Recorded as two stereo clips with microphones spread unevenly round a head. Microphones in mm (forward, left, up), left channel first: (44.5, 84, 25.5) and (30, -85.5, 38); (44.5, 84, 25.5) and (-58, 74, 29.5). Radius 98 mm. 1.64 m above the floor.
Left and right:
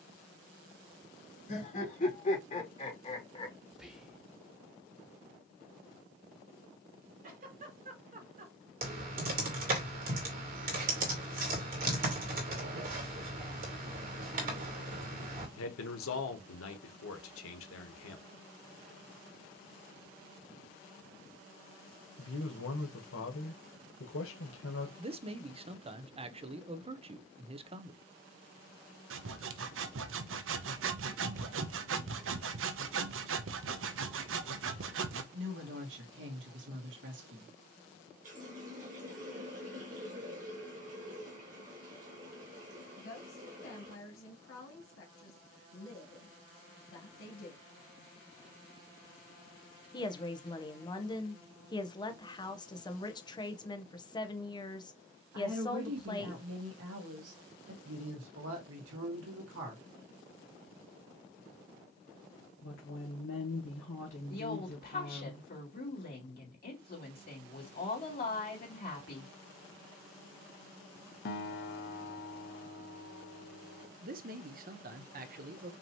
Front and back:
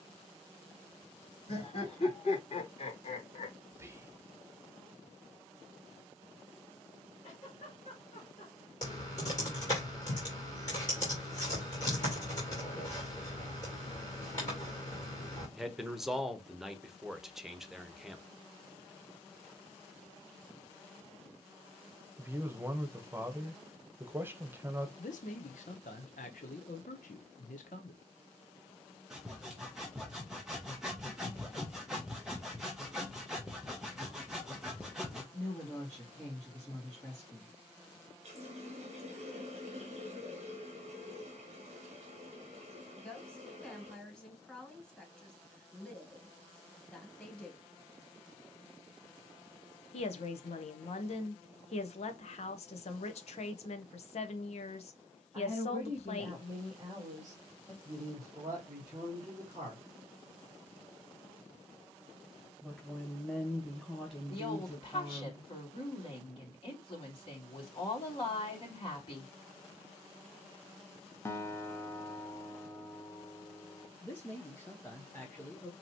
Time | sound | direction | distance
1.5 | laughter | 40° left | 3 m
3.7 | whispering | 170° right | 0.5 m
7.2 | a giggle | 50° right | 1.7 m
8.8 | typing on a keyboard | 65° right | 2 m
15.6 | a man speaking | 100° left | 1.1 m
22.2 | a man speaking | 115° left | 1.1 m
25.0 | a man speaking | 35° right | 0.7 m
29.1 | sawing | 85° right | 0.7 m
35.3 | a woman speaking | 75° right | 2.0 m
38.2 | a running tap | 140° right | 1.4 m
43.0 | a woman speaking | 85° left | 3 m
49.9 | a woman speaking | 20° left | 0.9 m
55.3 | a woman speaking | 90° right | 1.8 m
57.8 | a man speaking | 100° right | 2 m
62.6 | a woman speaking | 95° left | 1.4 m
64.3 | a woman speaking | 50° left | 2.5 m
71.2 | a guitar | 70° left | 1.0 m
74.0 | a man speaking | 75° right | 0.6 m